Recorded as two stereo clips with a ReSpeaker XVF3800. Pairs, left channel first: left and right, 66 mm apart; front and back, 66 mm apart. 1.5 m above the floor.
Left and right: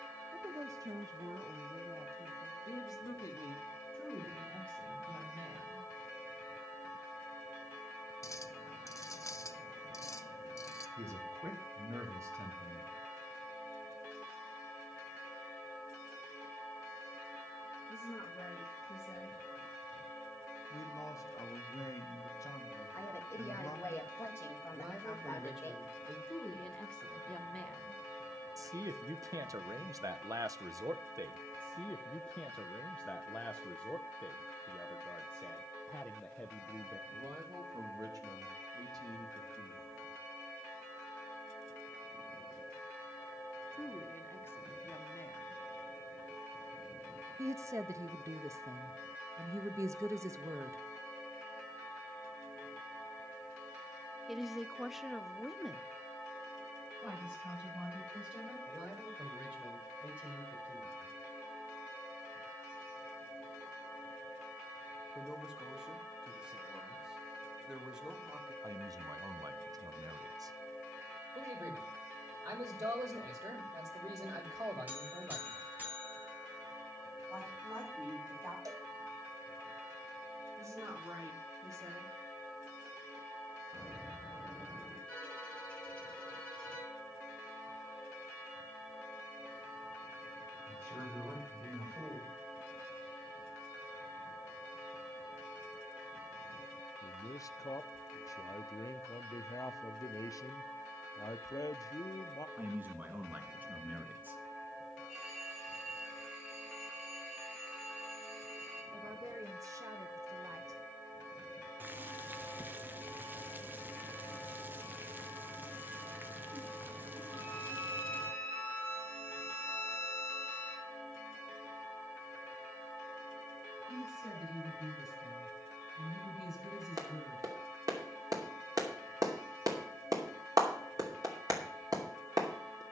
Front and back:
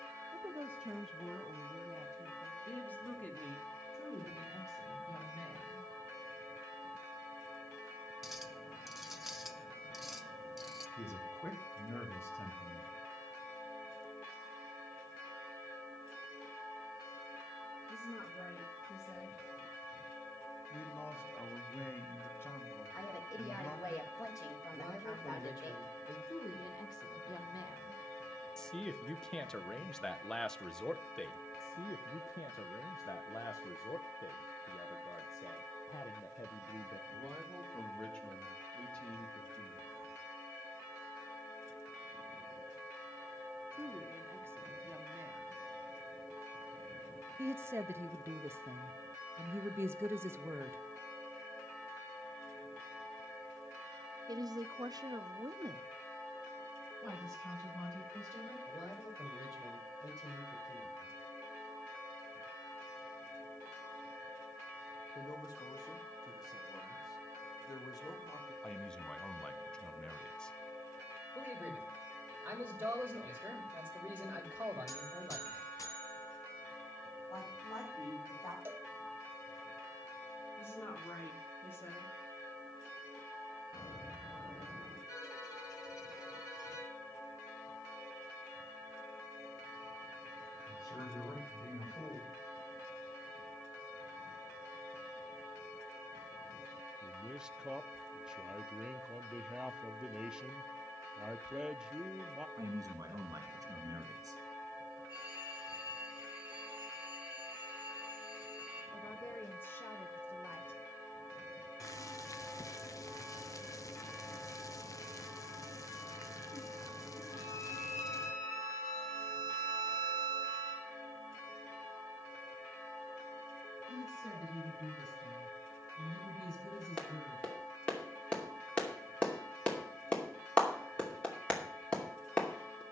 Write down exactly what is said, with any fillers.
What do those terms were or were not to you? Bibbs looked at me, truly an excellent young man. He has a quick, nervous temperament. This is not right, he said. We lost our way in the jungle. I have an idiotic way of flinching from every crowded thing. Truly an excellent young man. See if you can't arrange that last resort thing. See if you can't arrange that last resort thing, the other guard said, patting the heavy blue bit. Arrival from Richmond, eighteen fifteen. Truly an excellent young man. He had said that he would do this thing, and he would be as good as his word. It is a question of women. Why does Count of Monte Cristo? Arrival from Richmond, eighteen fifteen. From Nova Scotia to the Saint Lawrence, there was no pocket. I am using my own language, not Marriott's. Fully agree with you. I'm as dull as an oyster. That's the reason I've called on you for enlightenment. Like lightning, Doctor. This is not right, he said. Serves you right for being a fool. In this cup, which I drink on behalf of the nation, I pledge you my... I am using my own language, not Marriott's. The barbarians shouted with delight. He had said that he would do this thing, and he would be as good as his word.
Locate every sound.
0.3 s a woman speaking: 145° right, 0.7 m; by 2.5 s 40° right, 1.6 m
2.6 s a woman speaking: 65° left, 1.4 m
3.9 s a woman speaking: 35° right, 5.5 m
8.2 s a clink: 95° left, 0.5 m
11.0 s a man speaking: 50° right, 2 m
17.9 s a woman speaking: 40° left, 2 m
20.7 s a man speaking: 50° left, 1.7 m
22.9 s a woman speaking: 35° left, 2.5 m
24.7 s a man speaking: 10° right, 3 m
26.3 s a woman speaking: 15° left, 1.9 m
28.6 s a man speaking: 80° right, 0.6 m
31.6 s a man speaking: 20° left, 0.7 m
37.1 s a man speaking: 70° right, 2.5 m
43.7 s a woman speaking: 135° left, 0.6 m
47.4 s a woman speaking: 125° right, 0.8 m
54.3 s a woman speaking: 175° right, 0.6 m
57.0 s a woman speaking: 25° right, 7.5 m
58.7 s a man speaking: 20° right, 5 m
65.2 s a man speaking: 10° right, 1.9 m
68.6 s a man speaking: 75° right, 0.7 m
71.3 s a man speaking: 115° right, 2.5 m
74.9 s a buzzer: 30° right, 3.5 m
77.3 s a woman speaking: 35° right, 9 m
78.7 s a cowbell: 120° right, 1.0 m
80.6 s a woman speaking: 55° right, 2.5 m
83.7 s an explosion: 50° right, 7 m
85.1 s a violin: 10° left, 4.5 m
90.7 s a man speaking: 50° right, 6.5 m
97.0 s a man speaking: 105° left, 0.6 m
102.6 s a man speaking: 150° right, 2 m
105.1 s a phone ringing: straight ahead, 5 m
108.9 s a woman speaking: 55° right, 1.1 m
111.8 s boiling: 30° right, 0.7 m
117.3 s a violin: 40° right, 9.5 m
123.9 s a woman speaking: 10° right, 8 m
127.0 s a clap: 70° right, 2.5 m